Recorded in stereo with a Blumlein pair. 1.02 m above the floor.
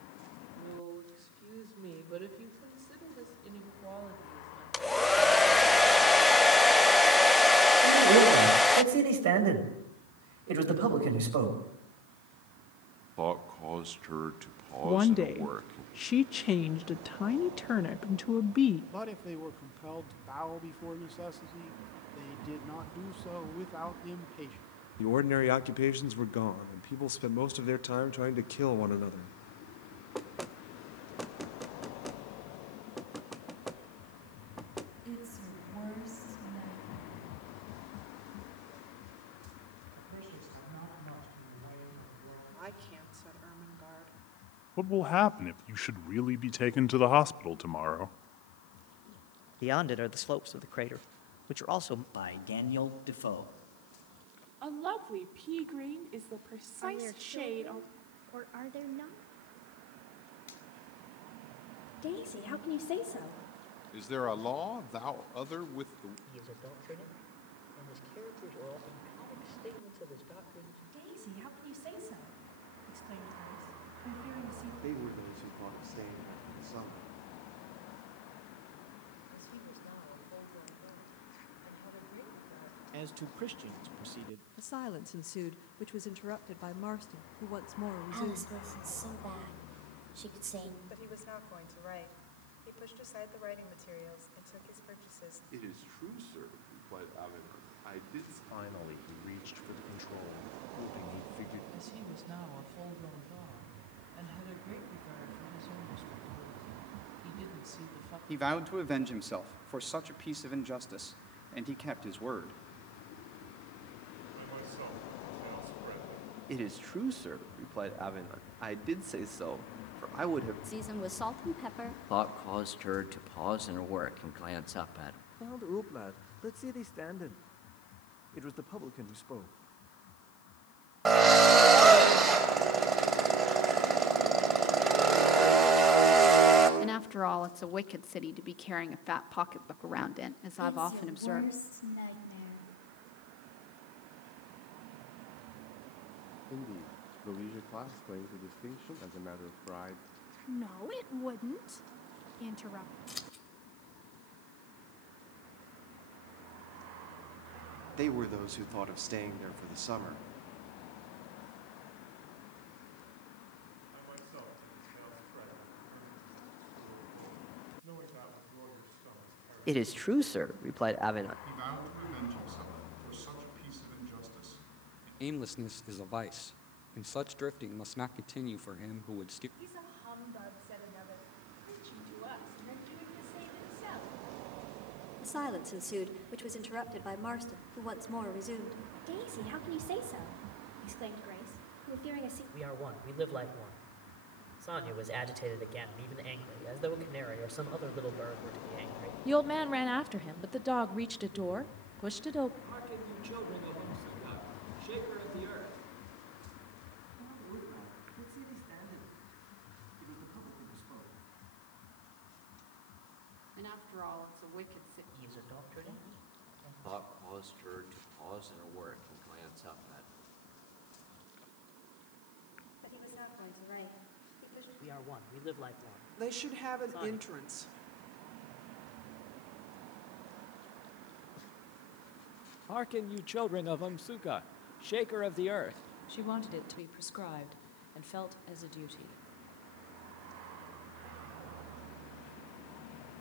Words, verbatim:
Oh, excuse me, but if you consider this inequality as unfair... Let's see thee standing. It was the publican who spoke. Thought caused her to pause One day, work. She changed a tiny turnip into a bee. But if they were compelled to bow before necessity, they did not do so without impatience. The ordinary occupations were gone, and people spent most of their time trying to kill one another. It's worse than I can't, said Ermengarde. What will happen if you should really be taken to the hospital tomorrow? Beyond it are the slopes of the crater, which are also by Daniel Defoe. A lovely pea green is the precise shade of... Or are there not? Daisy, how can you say so? Is there a law, thou other with the... He is a doctrine, and his characters are often comic statements of his doctrines. Daisy, how can you say so? Exclaimed Thomas, and fearing to see... They were those who thought the same after the summer. As he was now a full-grown man, and had a great crowd. As two Christians proceeded... A silence ensued, which was interrupted by Marston, who once more resumed... Alice listened so bad. She could sing. But he was not going to write. He pushed aside the writing materials and took his purchases. It is true, sir, replied Avenant. I did... Finally, he reached for the control, hoping he figured... As he was now a full-grown dog, and had a great regard for his own respectability, he didn't see the... Fu he vowed to avenge himself for such a piece of injustice, and he kept his word. It is true, sir, replied Avenant. I did say so, for I would have... Seasoned with salt and pepper. Thought caused her to pause in her work and glance up at him. Found her up, lad. Let's see thee standing. It was the publican who spoke. And after all, it's a wicked city to be carrying a fat pocketbook around in, as I've it's often your observed. Worst nightmare. Indeed, the leisure class claims a distinction as a matter of pride. No, it wouldn't. Interrupt. They were those who thought of staying there for the summer. I myself knowing that with all your sons. It is true, sir, replied Avenant. He vowed to revenge himself for such a piece of injustice. Aimlessness is a vice, and such drifting must not continue for him who would skip. He's a humbug, said another, preaching to us and then doing the same himself. A silence ensued, which was interrupted by Marston, who once more resumed. Daisy, how can you say so? Exclaimed Grace, who, fearing a secret... We are one. We live like one. Sonia was agitated again, and even angry, as though a canary or some other little bird were to be angry. The old man ran after him, but the dog reached a door, pushed it open. Hearken, you children of Umsaka, shaker of the earth. Let's see thee standing. It was the publican who spoke. And after all, it's a wicked city. He is a doctrine. Thought caused her to pause in her work and glance up at him. But he was not going to write. We are one. We live like one. They should have an Sorry. entrance. Hearken, you children of Umsuka, shaker of the earth. She wanted it to be prescribed and felt as a duty.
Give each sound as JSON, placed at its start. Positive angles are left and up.
{"t": 0.6, "sound": "a woman speaking", "azimuth_deg": -50, "distance_m": 2.0}
{"t": 4.7, "sound": "a hair dryer", "azimuth_deg": 5, "distance_m": 1.1}
{"t": 7.8, "sound": "a man speaking", "azimuth_deg": -55, "distance_m": 5.0}
{"t": 13.2, "sound": "a man speaking", "azimuth_deg": -30, "distance_m": 1.2}
{"t": 14.8, "sound": "a woman speaking", "azimuth_deg": 25, "distance_m": 0.7}
{"t": 18.9, "sound": "a man speaking", "azimuth_deg": 0, "distance_m": 1.2}
{"t": 25.0, "sound": "a man speaking", "azimuth_deg": 55, "distance_m": 0.8}
{"t": 30.1, "sound": "knocking", "azimuth_deg": -10, "distance_m": 1.1}
{"t": 35.0, "sound": "a woman speaking", "azimuth_deg": -25, "distance_m": 5.0}
{"t": 40.0, "sound": "a man speaking", "azimuth_deg": -70, "distance_m": 6.5}
{"t": 42.5, "sound": "a woman speaking", "azimuth_deg": -20, "distance_m": 4.5}
{"t": 44.8, "sound": "a man speaking", "azimuth_deg": 30, "distance_m": 0.6}
{"t": 49.6, "sound": "a man speaking", "azimuth_deg": 45, "distance_m": 0.5}
{"t": 52.1, "sound": "a man speaking", "azimuth_deg": 70, "distance_m": 1.6}
{"t": 54.6, "sound": "a woman speaking", "azimuth_deg": -35, "distance_m": 2.0}
{"t": 56.8, "sound": "a woman speaking", "azimuth_deg": -50, "distance_m": 0.9}
{"t": 60.5, "sound": "a finger snap", "azimuth_deg": 60, "distance_m": 4.0}
{"t": 62.0, "sound": "a woman speaking", "azimuth_deg": 40, "distance_m": 3.0}
{"t": 63.9, "sound": "a man speaking", "azimuth_deg": 20, "distance_m": 1.2}
{"t": 66.3, "sound": "a man speaking", "azimuth_deg": 0, "distance_m": 4.0}
{"t": 70.9, "sound": "a woman speaking", "azimuth_deg": -45, "distance_m": 6.5}
{"t": 74.8, "sound": "a man speaking", "azimuth_deg": -55, "distance_m": 2.0}
{"t": 79.3, "sound": "a woman speaking", "azimuth_deg": 70, "distance_m": 4.0}
{"t": 82.9, "sound": "a man speaking", "azimuth_deg": -50, "distance_m": 0.9}
{"t": 84.6, "sound": "a woman speaking", "azimuth_deg": 45, "distance_m": 0.7}
{"t": 88.1, "sound": "a woman speaking", "azimuth_deg": -35, "distance_m": 4.0}
{"t": 90.9, "sound": "a woman speaking", "azimuth_deg": 45, "distance_m": 3.5}
{"t": 95.5, "sound": "a man speaking", "azimuth_deg": -45, "distance_m": 2.5}
{"t": 98.5, "sound": "a man speaking", "azimuth_deg": 50, "distance_m": 1.8}
{"t": 101.7, "sound": "a woman speaking", "azimuth_deg": -40, "distance_m": 5.5}
{"t": 108.3, "sound": "a man speaking", "azimuth_deg": -10, "distance_m": 1.8}
{"t": 114.3, "sound": "a man speaking", "azimuth_deg": -65, "distance_m": 5.0}
{"t": 116.5, "sound": "a man speaking", "azimuth_deg": -20, "distance_m": 1.4}
{"t": 120.6, "sound": "a woman speaking", "azimuth_deg": 0, "distance_m": 1.3}
{"t": 122.1, "sound": "a man speaking", "azimuth_deg": 35, "distance_m": 1.5}
{"t": 125.4, "sound": "a man speaking", "azimuth_deg": 15, "distance_m": 1.1}
{"t": 131.1, "sound": "a drill", "azimuth_deg": -20, "distance_m": 5.0}
{"t": 136.8, "sound": "a woman speaking", "azimuth_deg": 25, "distance_m": 1.2}
{"t": 140.6, "sound": "a woman speaking", "azimuth_deg": 70, "distance_m": 2.0}
{"t": 146.5, "sound": "a man speaking", "azimuth_deg": 15, "distance_m": 1.2}
{"t": 150.5, "sound": "a woman speaking", "azimuth_deg": 5, "distance_m": 0.6}
{"t": 153.1, "sound": "scissors", "azimuth_deg": 10, "distance_m": 2.5}
{"t": 158.0, "sound": "a man speaking", "azimuth_deg": -50, "distance_m": 1.7}
{"t": 163.9, "sound": "a man speaking", "azimuth_deg": -60, "distance_m": 5.0}
{"t": 169.7, "sound": "a man speaking", "azimuth_deg": -5, "distance_m": 0.9}
{"t": 171.4, "sound": "a man speaking", "azimuth_deg": -45, "distance_m": 9.0}
{"t": 175.2, "sound": "a man speaking", "azimuth_deg": 20, "distance_m": 1.0}
{"t": 179.6, "sound": "a woman speaking", "azimuth_deg": -60, "distance_m": 5.0}
{"t": 185.2, "sound": "a woman speaking", "azimuth_deg": 0, "distance_m": 3.5}
{"t": 189.1, "sound": "a woman speaking", "azimuth_deg": -50, "distance_m": 3.5}
{"t": 192.5, "sound": "a man speaking", "azimuth_deg": -25, "distance_m": 5.0}
{"t": 199.2, "sound": "a woman speaking", "azimuth_deg": -5, "distance_m": 1.4}
{"t": 202.7, "sound": "a man speaking", "azimuth_deg": -45, "distance_m": 9.0}
{"t": 207.2, "sound": "a man speaking", "azimuth_deg": -50, "distance_m": 8.5}
{"t": 213.6, "sound": "a woman speaking", "azimuth_deg": -60, "distance_m": 2.5}
{"t": 215.1, "sound": "a man speaking", "azimuth_deg": -55, "distance_m": 6.0}
{"t": 216.8, "sound": "a man speaking", "azimuth_deg": -35, "distance_m": 4.0}
{"t": 222.8, "sound": "a woman speaking", "azimuth_deg": 70, "distance_m": 3.5}
{"t": 224.8, "sound": "a man speaking", "azimuth_deg": 35, "distance_m": 2.5}
{"t": 226.2, "sound": "a woman speaking", "azimuth_deg": -35, "distance_m": 2.0}
{"t": 232.7, "sound": "a man speaking", "azimuth_deg": 30, "distance_m": 0.6}
{"t": 236.1, "sound": "a woman speaking", "azimuth_deg": 50, "distance_m": 1.6}